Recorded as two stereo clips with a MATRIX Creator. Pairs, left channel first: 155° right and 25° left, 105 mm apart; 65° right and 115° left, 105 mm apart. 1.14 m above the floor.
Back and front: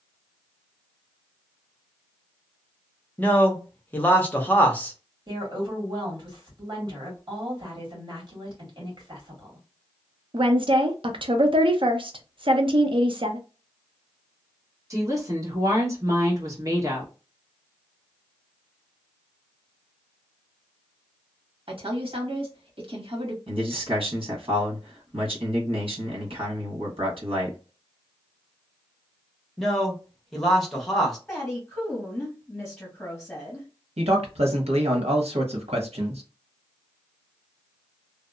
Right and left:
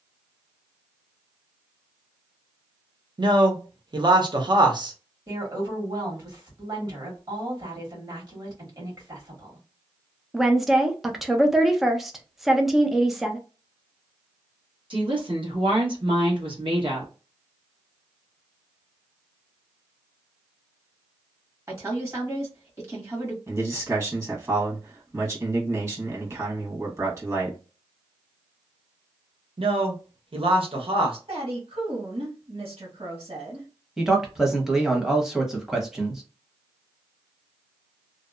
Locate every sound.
3.2 s a man speaking: 135° left, 0.8 m
5.3 s a woman speaking: 65° left, 1.6 m
10.3 s a woman speaking: 25° left, 0.6 m
14.9 s a woman speaking: 80° left, 1.2 m
21.7 s a woman speaking: 50° left, 1.2 m
23.5 s a man speaking: 55° left, 1.4 m
29.6 s a man speaking: 115° left, 1.1 m
31.3 s a woman speaking: 115° left, 1.4 m
34.0 s a man speaking: 25° left, 0.9 m